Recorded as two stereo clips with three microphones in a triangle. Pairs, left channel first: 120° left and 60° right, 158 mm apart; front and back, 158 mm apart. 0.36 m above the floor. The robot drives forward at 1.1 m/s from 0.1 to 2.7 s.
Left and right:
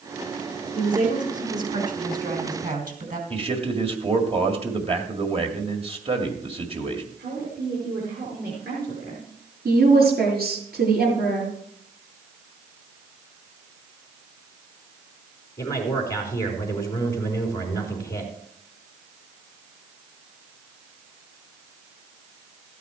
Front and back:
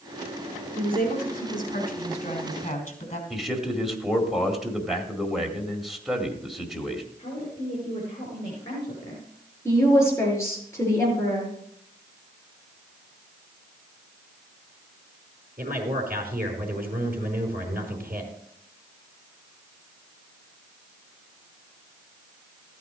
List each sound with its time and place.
0.8 s a woman speaking: 25° right, 5.5 m; by 3.2 s 40° right, 3.5 m
3.3 s a man speaking: 90° right, 2 m
7.2 s a woman speaking: 60° right, 4.5 m
9.7 s a woman speaking: 75° right, 7.5 m
15.6 s a man speaking: 170° right, 4 m